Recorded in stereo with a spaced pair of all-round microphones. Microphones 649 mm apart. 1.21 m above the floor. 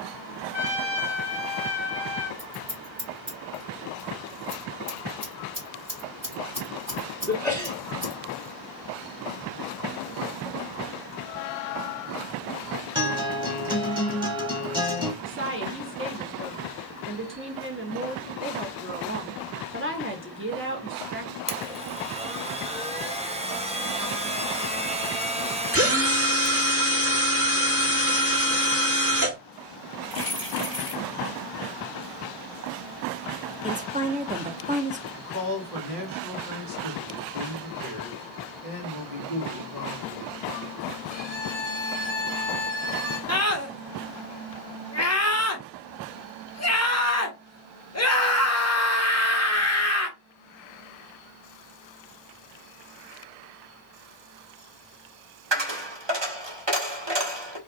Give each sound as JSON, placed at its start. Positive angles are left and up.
{"t": 0.5, "sound": "a trumpet", "side_deg": -50, "distance_m": 1.5}
{"t": 2.4, "sound": "scissors", "side_deg": -60, "distance_m": 2.5}
{"t": 7.3, "sound": "a sneeze", "side_deg": 5, "distance_m": 1.0}
{"t": 12.9, "sound": "a guitar", "side_deg": -5, "distance_m": 2.0}
{"t": 15.2, "sound": "a woman speaking", "side_deg": -20, "distance_m": 1.2}
{"t": 21.5, "sound": "a blender", "side_deg": -10, "distance_m": 0.5}
{"t": 25.7, "sound": "a drill", "side_deg": -20, "distance_m": 1.7}
{"t": 30.1, "sound": "keys jangling", "side_deg": -15, "distance_m": 2.0}
{"t": 33.6, "sound": "a woman speaking", "side_deg": -10, "distance_m": 0.6}
{"t": 35.1, "sound": "a man speaking", "side_deg": -30, "distance_m": 1.6}
{"t": 41.1, "sound": "a violin", "side_deg": -65, "distance_m": 1.3}
{"t": 43.3, "sound": "a scream", "side_deg": 25, "distance_m": 1.0}
{"t": 55.5, "sound": "a dropped coin", "side_deg": -40, "distance_m": 1.0}